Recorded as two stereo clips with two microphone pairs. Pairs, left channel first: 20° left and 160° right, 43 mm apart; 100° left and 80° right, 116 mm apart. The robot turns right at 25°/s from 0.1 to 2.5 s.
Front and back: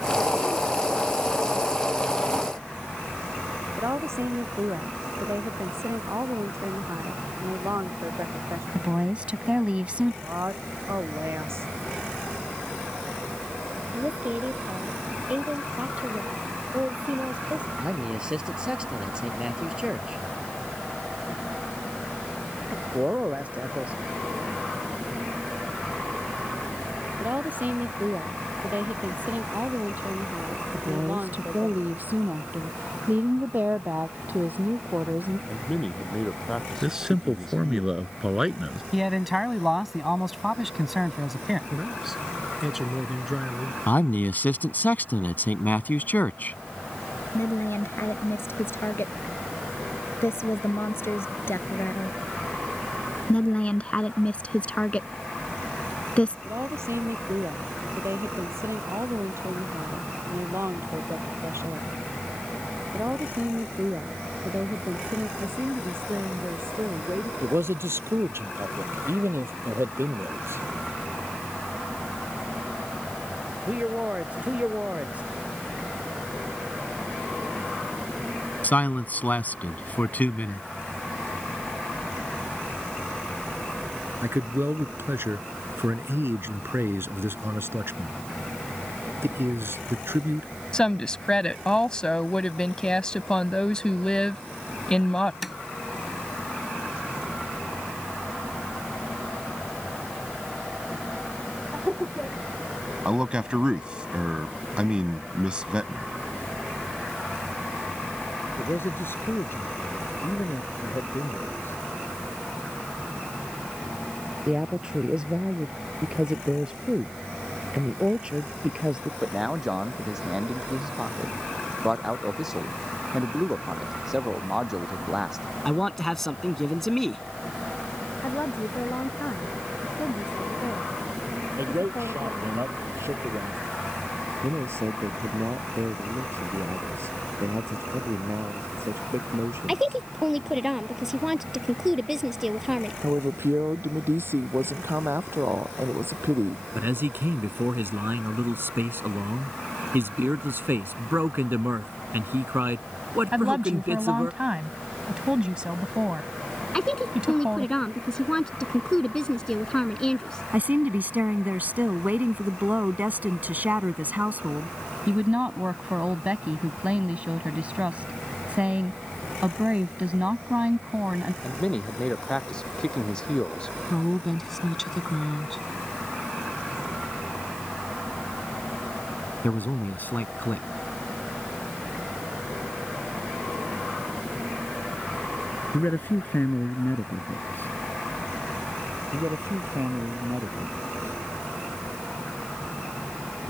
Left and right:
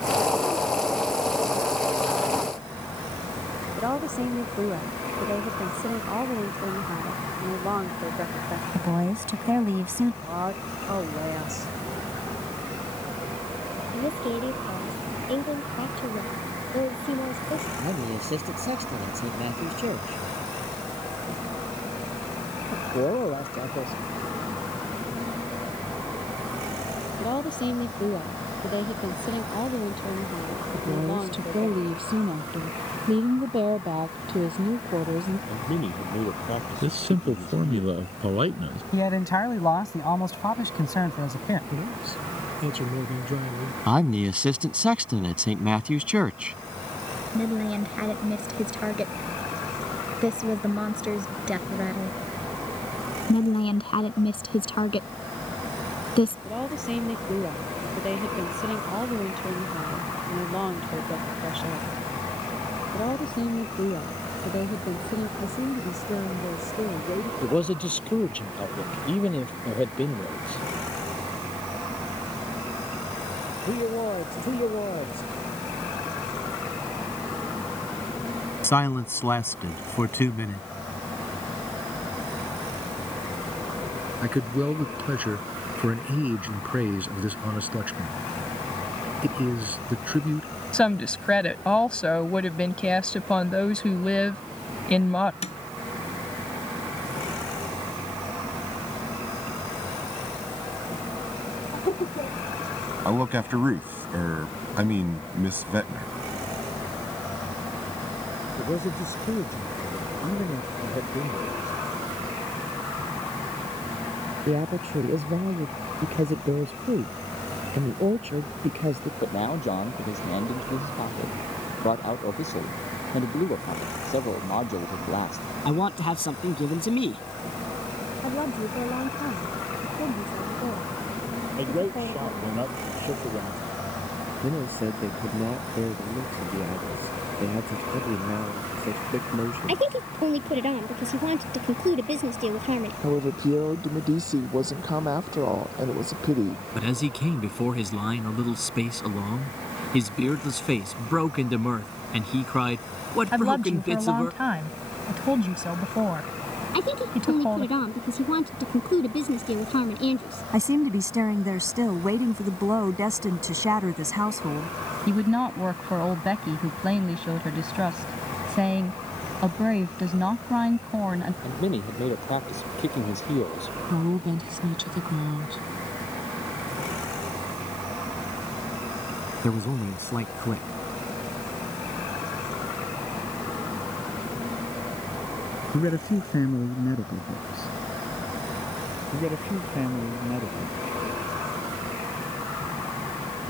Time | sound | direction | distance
3.8 | a woman speaking | 150° right | ?
8.8 | a woman speaking | 130° right | ?
10.2 | a woman speaking | 140° right | ?
13.9 | a woman speaking | 140° left | ?
17.8 | a man speaking | 95° right | ?
22.7 | a man speaking | 140° left | ?
27.2 | a woman speaking | 150° left | ?
30.7 | a woman speaking | 115° right | ?
35.5 | a man speaking | 95° left | ?
36.8 | a man speaking | 85° right | ?
38.9 | a man speaking | 115° left | ?
41.7 | a man speaking | 80° right | ?
43.9 | a man speaking | 5° right | ?
47.3 | a woman speaking | 5° left | ?
53.3 | a woman speaking | 75° left | ?
56.5 | a woman speaking | 165° right | ?
62.9 | a woman speaking | 145° left | ?
65.4 | a woman speaking | 160° left | ?
67.4 | a man speaking | straight behind | ?
73.7 | a man speaking | 140° left | ?
78.6 | a man speaking | 40° left | ?
84.2 | a man speaking | 155° right | ?
90.7 | a woman speaking | 35° left | ?
95.4 | tapping | 110° left | ?
101.7 | laughter | 130° left | ?
103.0 | a man speaking | 130° right | ?
108.6 | a man speaking | 35° left | ?
114.5 | a woman speaking | 95° right | ?
119.2 | a man speaking | 120° left | ?
125.7 | a man speaking | 95° left | ?
128.2 | a woman speaking | 55° left | ?
131.6 | a man speaking | 145° right | ?
134.4 | a man speaking | 150° right | ?
139.7 | a woman speaking | 80° right | ?
143.0 | a woman speaking | 135° right | ?
146.8 | a man speaking | 170° right | ?
153.3 | a woman speaking | 140° right | ?
156.7 | a woman speaking | 85° left | ?
160.5 | a woman speaking | 130° right | ?
165.1 | a woman speaking | 150° right | ?
171.4 | a man speaking | 85° left | ?
173.9 | a woman speaking | 65° right | ?
179.4 | a man speaking | 40° left | ?
185.7 | a man speaking | 45° left | ?
189.1 | a man speaking | 155° right | ?